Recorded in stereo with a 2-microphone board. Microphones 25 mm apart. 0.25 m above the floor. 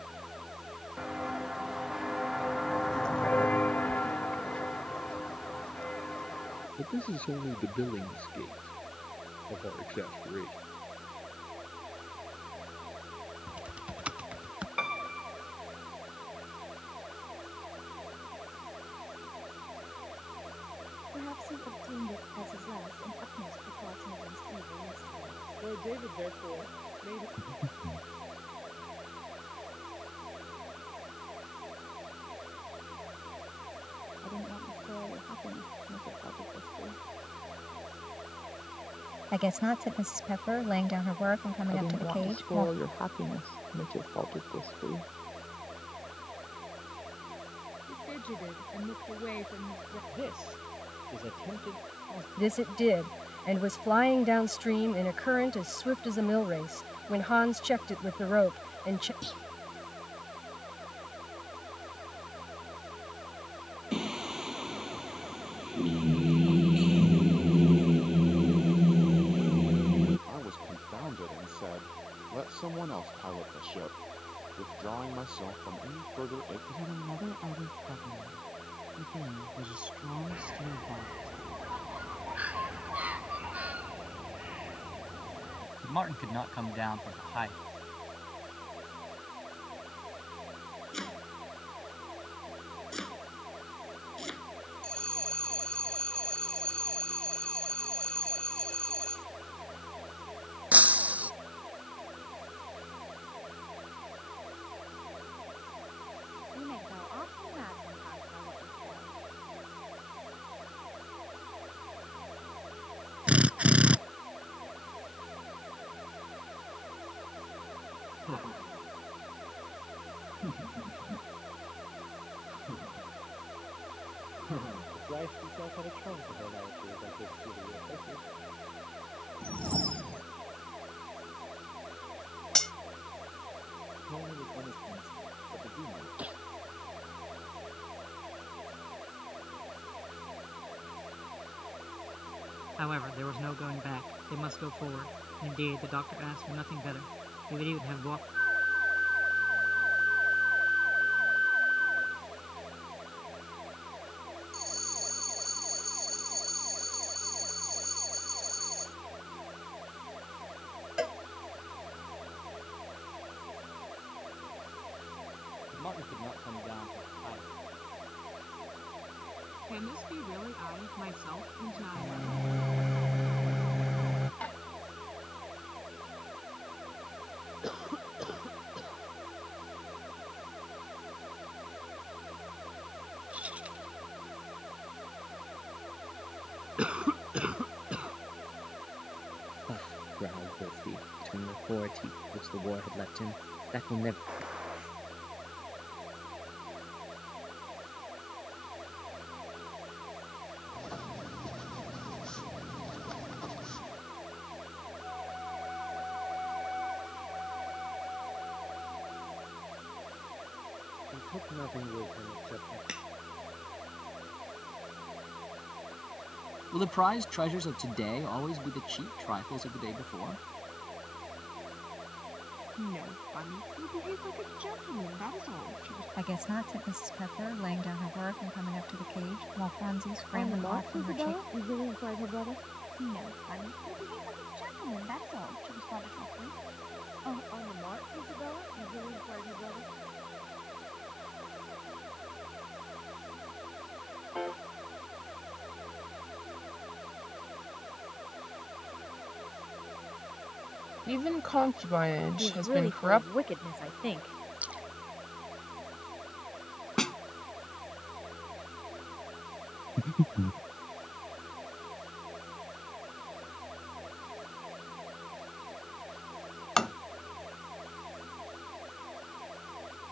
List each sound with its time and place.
1.0 s footsteps: 20° right (ahead or behind); by 6.7 s 45° left (ahead or behind)
6.8 s a man speaking: 60° left (ahead or behind)
13.5 s typing on a keyboard: 55° right (ahead or behind)
14.8 s a piano: 20° right (ahead or behind)
21.1 s a woman speaking: 5° left (ahead or behind)
25.6 s a woman speaking: 60° right (ahead or behind)
27.4 s breathing: 5° right (ahead or behind)
34.2 s a woman speaking: 80° left
39.3 s a woman speaking: 25° right (ahead or behind)
41.7 s a woman speaking: 80° left
47.9 s a woman speaking: 65° left (ahead or behind)
50.1 s a man speaking: 30° right (ahead or behind)
52.4 s a woman speaking: 5° right (ahead or behind)
59.2 s a clunk: 5° left (ahead or behind)
63.9 s singing: 20° right (ahead or behind)
70.3 s a man speaking: 30° right (ahead or behind)
76.7 s a woman speaking: 50° right (ahead or behind)
80.3 s a bird: 75° right (ahead or behind)
85.8 s a man speaking: 5° left (ahead or behind)
90.9 s chopping: 15° left (ahead or behind)
94.8 s a bell: 45° left (ahead or behind)
100.7 s breaking glass: 90° right
106.5 s a woman speaking: 50° right (ahead or behind)
113.3 s a drill: 55° right (ahead or behind)
118.3 s laughter: 50° right (ahead or behind)
125.0 s a man speaking: 80° right
129.4 s a whoosh: 55° left (ahead or behind)
132.6 s cutlery clinking: 25° left (ahead or behind)
134.1 s a man speaking: 25° right (ahead or behind)
136.2 s a gunshot: 65° right (ahead or behind)
142.8 s a man speaking: 35° right (ahead or behind)
148.3 s a flute: 10° left (ahead or behind)
154.5 s a bell: 5° left (ahead or behind)
161.0 s a cowbell: 30° right (ahead or behind)
165.7 s a man speaking: 80° left
169.7 s a woman speaking: 60° right (ahead or behind)
171.9 s a microwave: centre (ahead or behind)
174.4 s dishes clattering: 65° left (ahead or behind)
177.6 s a cough: 15° right (ahead or behind)
183.3 s keys jangling: 60° right (ahead or behind)
186.8 s a cough: 45° right (ahead or behind)
189.7 s a man speaking: 30° left (ahead or behind)
194.3 s a gunshot: 40° right (ahead or behind)
200.7 s writing: 30° left (ahead or behind)
205.0 s a flute: 20° right (ahead or behind)
211.1 s a man speaking: 35° left (ahead or behind)
212.9 s a crack: 35° right (ahead or behind)
216.7 s a man speaking: 15° left (ahead or behind)
222.8 s a woman speaking: 55° right (ahead or behind)
226.2 s a woman speaking: 35° right (ahead or behind)
230.3 s a woman speaking: 20° right (ahead or behind)
233.0 s a woman speaking: 50° right (ahead or behind)
237.5 s a woman speaking: 45° left (ahead or behind)
244.3 s a piano: 15° right (ahead or behind)
251.1 s a woman speaking: 20° right (ahead or behind)
252.4 s a woman speaking: 10° right (ahead or behind)
254.6 s a splash: 70° right (ahead or behind)
257.0 s a snare drum: 20° left (ahead or behind)
260.0 s breathing: 50° left (ahead or behind)
266.8 s tapping: 25° left (ahead or behind)